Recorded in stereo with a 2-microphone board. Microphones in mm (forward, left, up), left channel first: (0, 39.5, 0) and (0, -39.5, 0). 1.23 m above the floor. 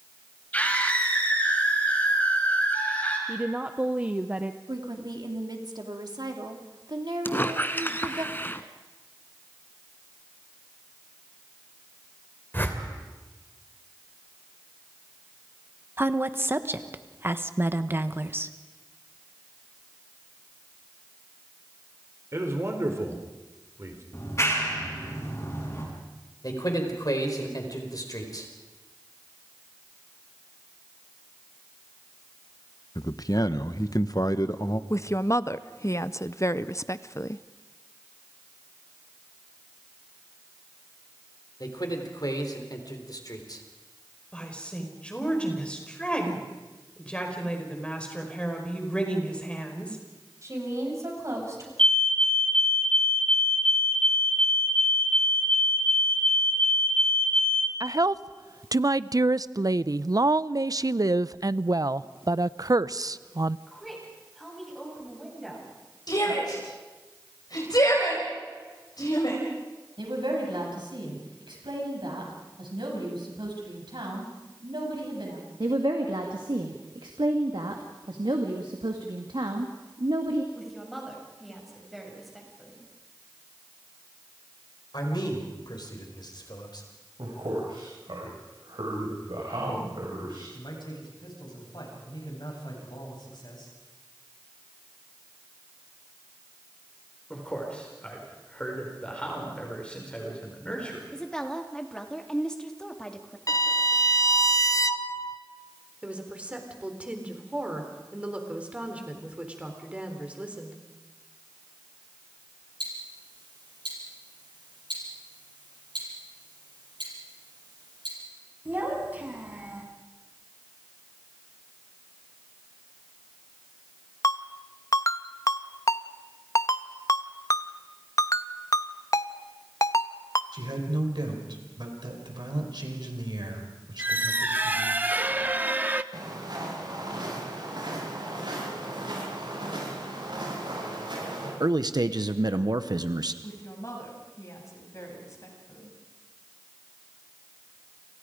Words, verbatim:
He did not believe that it... Frequently in the midst of a recital, the narrator used the... On what subject? Asked Madame Danglars. It is wonderful. Please. They quitted the quays and entered the streets. At the piano, he confided all... With your mother, he answered very respectfully. They quitted the quays and entered the streets. By Saint George and this dragon! Ejaculated the master of Harrowby, wringing his hands. She means so close. A health to my dearest lady. Long may she live and well, but a curse on... Quick, help me open the window. Damn it! Damn it! Damn it! They were very glad to see him, explaining that, as nobody was supposed to be in town, nobody had been out. They were very glad to see him, explaining that, as nobody was supposed to be in town, nobody... With your mother, he answered very respectfully. I mean, proceeded Missus Phillips. Of course, I heard the hound bearers. He might take his pistols and fight, and he cannot fight the ball with success. Of course, I've heard of the hound ever since I was in the nursery. Isabella, my brother, and Mister Thorpe, I declare. There was a perceptible tinge of horror in the look of astonishment with which Doctor Danvers listened. Nota. She had no doubt but that the violent change in the air, which the temperature... Early stages of metamorphism are... With your mother, he answered very respectfully.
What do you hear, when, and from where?
0.5 s a scream: 20° left (ahead or behind), 6.5 m
3.3 s a woman speaking: 20° right (ahead or behind), 0.8 m
4.7 s a woman speaking: 60° right (ahead or behind), 3 m
7.2 s a squeak: 25° left (ahead or behind), 1.3 m
12.5 s a whoosh: 25° left (ahead or behind), 3 m
16.0 s a woman speaking: 30° right (ahead or behind), 1.3 m
22.3 s a man speaking: 40° right (ahead or behind), 3.5 m
24.1 s a clap: 35° left (ahead or behind), 9 m
26.4 s a man speaking: 50° left (ahead or behind), 4.5 m
33.0 s a man speaking: 50° left (ahead or behind), 1.1 m
34.9 s a woman speaking: 40° left (ahead or behind), 0.6 m
41.6 s a man speaking: 55° left (ahead or behind), 4 m
44.3 s a woman speaking: 15° left (ahead or behind), 5 m
50.4 s a woman speaking: 40° right (ahead or behind), 7.5 m
51.8 s a fire alarm: 15° left (ahead or behind), 3 m
57.8 s a woman speaking: 50° right (ahead or behind), 0.6 m
63.7 s a woman speaking: centre (ahead or behind), 9.5 m
66.1 s a shout: 55° left (ahead or behind), 5 m
70.0 s a woman speaking: 80° right, 7.5 m
75.6 s a woman speaking: 85° right, 2 m
80.5 s a woman speaking: centre (ahead or behind), 7 m
84.9 s a man speaking: 65° left (ahead or behind), 4.5 m
87.2 s a man speaking: 85° right, 5.5 m
90.5 s a man speaking: 70° left (ahead or behind), 8.5 m
97.3 s a man speaking: 15° left (ahead or behind), 5.5 m
101.1 s a woman speaking: 10° left (ahead or behind), 3 m
103.5 s a violin: 50° left (ahead or behind), 0.8 m
106.0 s a woman speaking: 15° right (ahead or behind), 3.5 m
112.8 s ticking: 75° right (ahead or behind), 7 m
118.7 s a child speaking: 25° right (ahead or behind), 6 m
124.2 s a ringtone: 45° left (ahead or behind), 0.8 m
130.5 s a man speaking: 70° right (ahead or behind), 4.5 m
134.0 s a squeak: 25° right (ahead or behind), 0.7 m
136.1 s footsteps: 60° right (ahead or behind), 9.5 m; by 141.5 s 80° right, 11.5 m
141.6 s a man speaking: 60° right (ahead or behind), 0.9 m
143.4 s a woman speaking: 45° left (ahead or behind), 8 m